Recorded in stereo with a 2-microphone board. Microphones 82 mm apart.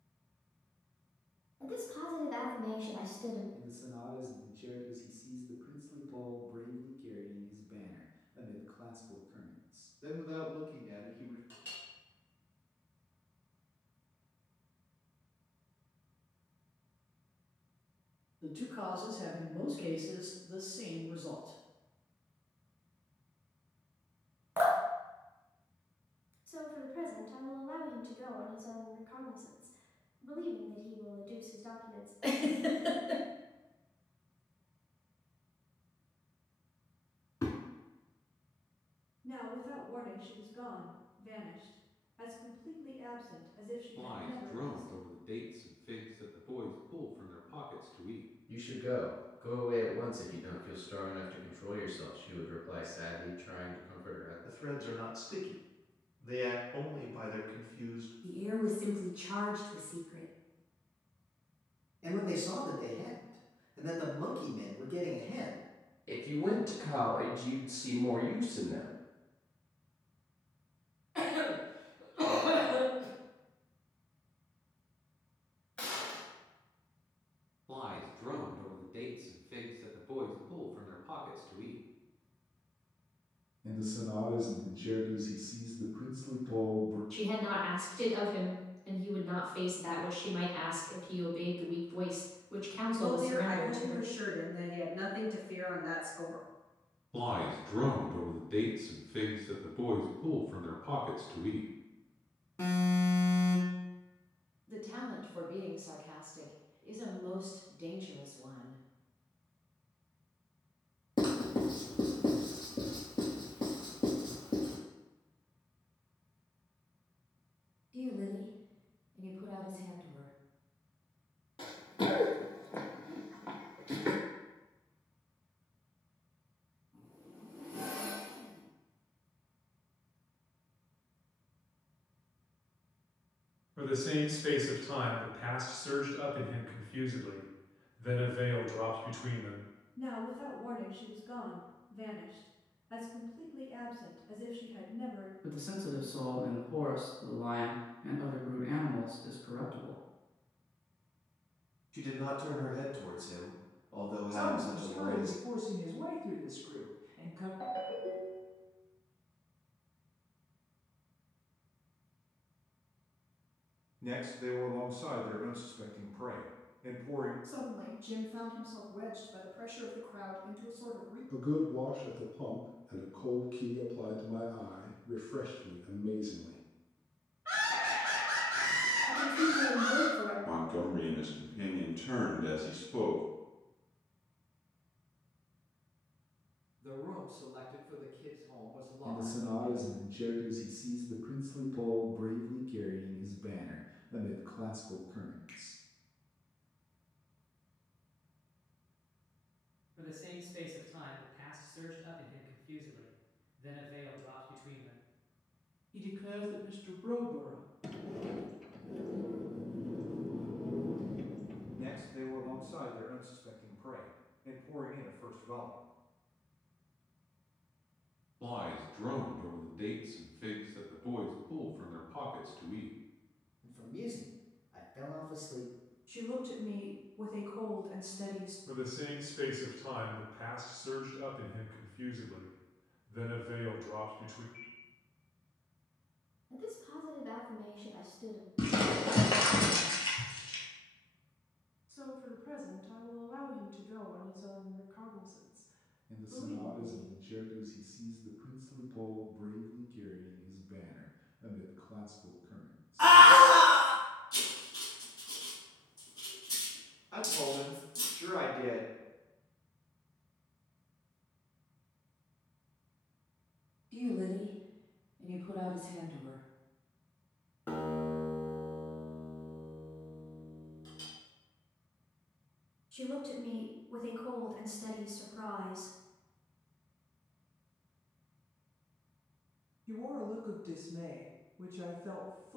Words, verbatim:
With this positive affirmation, I stood in the sonatas and concertos. He sees the princely Paul bravely carrying his banner amid classical currents. Then, without looking at it, he re- The two causes have, in most cases, the same result. So, for the present, I will allow him to go on his own reconnaissance, believing that he will adduce his documents. Now, without warning, she was gone, vanished, as completely absent as if she had never Flies droned over the dates and figs that the boys pulled from their pockets to eat. You should go. Go away at once if you don't feel strong enough to control yourself, she would reply sadly, trying to comfort her. The threads are not sticky. They act only by their confused... The air was simply charged with secret. And when they saw that they hadn't, and that the monkey men were getting ahead... If you went to college, you'd see more use in them. Flies droned over the dates and figs that the boys pulled from their pockets to eat. In the sonatas and concertos, he sees the princely Paul. She had not asked it of him, and he would not face that which she might ask if he obeyed the weak voice, which counsel was surrendered to her. assured him that he had nothing to fear on that score. Flies droned over the dates and figs that the boys pulled from their pockets to eat. The talent for being sarcastic is a most dangerous one. Dear Lily, and he put out his hand to her. For the same space of time, the past surged up in him confusedly. Then a veil dropped between them. Now, without warning, she was gone, vanished, as completely absent as if she had never... But the sensitive soul in the horse, the lion, and other brute animals is corruptible. She did not turn her head towards him, although having such a word is forcing his way through this group and come... Next, they were alongside their unsuspecting prey, and pouring... Suddenly, Jim found himself wedged by the pressure of the crowd into a sort of... Re- a good wash at the pump and a cold key applied to my eye refreshed me amazingly. Montgomery and his companion turned as he spoke. The room selected for the kids' home was large. In the sonatas and concertos, he sees the princely Paul bravely carrying his banner amid classical currents. For the same space of time, the past surged up in him confusedly. Then a veil dropped between them. He declares that Mister Browborough... Next, they were alongside their unsuspecting prey, and pouring in a first volley. Flies droned over the dates and figs that the boys pulled from their pockets to eat. And from musing, I fell off asleep. She looked at me with a cold and steady... For the same space of time, the past surged up in him confusedly. Then a veil dropped between... At this positive affirmation, I stood... So, for the present, I will allow him to go on his own recognizance. In the sonatas and concertos, he sees the princely Paul bravely carrying his banner amid classical currents. Ah! I told him. Sure I did. Dear Liddy, and he put out his hand to her. She looked at me with a cold and steady surprise. You wore a look of dismay, which I felt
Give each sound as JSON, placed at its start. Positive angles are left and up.
{"t": 1.6, "sound": "a woman speaking", "side_deg": 20, "distance_m": 1.4}
{"t": 3.5, "sound": "a man speaking", "side_deg": -25, "distance_m": 1.1}
{"t": 10.0, "sound": "a man speaking", "side_deg": -10, "distance_m": 1.9}
{"t": 11.5, "sound": "a clink", "side_deg": -25, "distance_m": 1.1}
{"t": 18.4, "sound": "a man speaking", "side_deg": -10, "distance_m": 1.4}
{"t": 24.6, "sound": "dripping", "side_deg": -25, "distance_m": 0.7}
{"t": 26.5, "sound": "a woman speaking", "side_deg": 20, "distance_m": 1.1}
{"t": 32.2, "sound": "a giggle", "side_deg": 5, "distance_m": 0.7}
{"t": 37.4, "sound": "a thud", "side_deg": 35, "distance_m": 0.6}
{"t": 39.2, "sound": "a woman speaking", "side_deg": 10, "distance_m": 1.2}
{"t": 44.0, "sound": "a man speaking", "side_deg": 25, "distance_m": 1.4}
{"t": 48.5, "sound": "a man speaking", "side_deg": 25, "distance_m": 1.8}
{"t": 54.4, "sound": "a man speaking", "side_deg": 45, "distance_m": 1.6}
{"t": 58.2, "sound": "a woman speaking", "side_deg": -15, "distance_m": 1.2}
{"t": 62.0, "sound": "a man speaking", "side_deg": -25, "distance_m": 1.2}
{"t": 66.1, "sound": "a woman speaking", "side_deg": 35, "distance_m": 1.6}
{"t": 71.2, "sound": "a cough", "side_deg": -5, "distance_m": 1.2}
{"t": 75.8, "sound": "a gunshot", "side_deg": 10, "distance_m": 1.4}
{"t": 77.7, "sound": "a man speaking", "side_deg": -20, "distance_m": 1.0}
{"t": 83.6, "sound": "a man speaking", "side_deg": -40, "distance_m": 1.4}
{"t": 87.1, "sound": "a woman speaking", "side_deg": 5, "distance_m": 1.7}
{"t": 93.0, "sound": "a woman speaking", "side_deg": -25, "distance_m": 1.5}
{"t": 97.1, "sound": "a man speaking", "side_deg": 10, "distance_m": 1.4}
{"t": 102.6, "sound": "an alarm", "side_deg": 30, "distance_m": 0.8}
{"t": 104.7, "sound": "a woman speaking", "side_deg": -20, "distance_m": 1.1}
{"t": 111.2, "sound": "writing", "side_deg": 70, "distance_m": 1.0}
{"t": 117.9, "sound": "a woman speaking", "side_deg": -20, "distance_m": 1.3}
{"t": 121.6, "sound": "running footsteps", "side_deg": 85, "distance_m": 1.0}
{"t": 126.9, "sound": "a zipper", "side_deg": -20, "distance_m": 1.1}
{"t": 133.8, "sound": "a man speaking", "side_deg": 5, "distance_m": 1.5}
{"t": 140.0, "sound": "a woman speaking", "side_deg": 20, "distance_m": 1.9}
{"t": 145.4, "sound": "a man speaking", "side_deg": 15, "distance_m": 1.6}
{"t": 151.9, "sound": "a man speaking", "side_deg": 25, "distance_m": 1.3}
{"t": 154.3, "sound": "a woman speaking", "side_deg": -40, "distance_m": 1.3}
{"t": 157.6, "sound": "a ringtone", "side_deg": 55, "distance_m": 0.7}
{"t": 164.0, "sound": "a man speaking", "side_deg": -20, "distance_m": 1.1}
{"t": 167.4, "sound": "a woman speaking", "side_deg": -25, "distance_m": 1.5}
{"t": 171.3, "sound": "a man speaking", "side_deg": 15, "distance_m": 1.5}
{"t": 177.4, "sound": "laughter", "side_deg": -25, "distance_m": 1.7}
{"t": 179.1, "sound": "a woman speaking", "side_deg": 0, "distance_m": 1.0}
{"t": 180.4, "sound": "a man speaking", "side_deg": 30, "distance_m": 1.5}
{"t": 186.8, "sound": "a man speaking", "side_deg": -30, "distance_m": 1.5}
{"t": 189.0, "sound": "a man speaking", "side_deg": -25, "distance_m": 1.4}
{"t": 195.5, "sound": "a finger snap", "side_deg": -10, "distance_m": 1.4}
{"t": 200.0, "sound": "a man speaking", "side_deg": -35, "distance_m": 1.8}
{"t": 205.9, "sound": "a woman speaking", "side_deg": -5, "distance_m": 1.2}
{"t": 207.8, "sound": "a sliding door", "side_deg": 0, "distance_m": 0.6}
{"t": 211.8, "sound": "a man speaking", "side_deg": 30, "distance_m": 1.2}
{"t": 218.4, "sound": "a man speaking", "side_deg": -15, "distance_m": 1.4}
{"t": 223.6, "sound": "a man speaking", "side_deg": 5, "distance_m": 1.0}
{"t": 226.1, "sound": "a woman speaking", "side_deg": -25, "distance_m": 1.4}
{"t": 228.7, "sound": "a man speaking", "side_deg": -40, "distance_m": 1.3}
{"t": 234.5, "sound": "a microwave", "side_deg": 0, "distance_m": 0.8}
{"t": 236.5, "sound": "a woman speaking", "side_deg": 30, "distance_m": 1.8}
{"t": 238.6, "sound": "crumpling", "side_deg": 75, "distance_m": 0.8}
{"t": 241.9, "sound": "a woman speaking", "side_deg": 25, "distance_m": 1.1}
{"t": 246.1, "sound": "a man speaking", "side_deg": -20, "distance_m": 1.0}
{"t": 253.0, "sound": "a scream", "side_deg": -20, "distance_m": 1.6}
{"t": 254.3, "sound": "writing", "side_deg": 50, "distance_m": 1.2}
{"t": 257.1, "sound": "a man speaking", "side_deg": 45, "distance_m": 2.0}
{"t": 263.9, "sound": "a woman speaking", "side_deg": 15, "distance_m": 1.3}
{"t": 267.7, "sound": "a guitar", "side_deg": 20, "distance_m": 0.6}
{"t": 270.9, "sound": "a clink", "side_deg": 50, "distance_m": 1.4}
{"t": 272.9, "sound": "a woman speaking", "side_deg": 10, "distance_m": 1.7}
{"t": 279.9, "sound": "a woman speaking", "side_deg": -30, "distance_m": 1.3}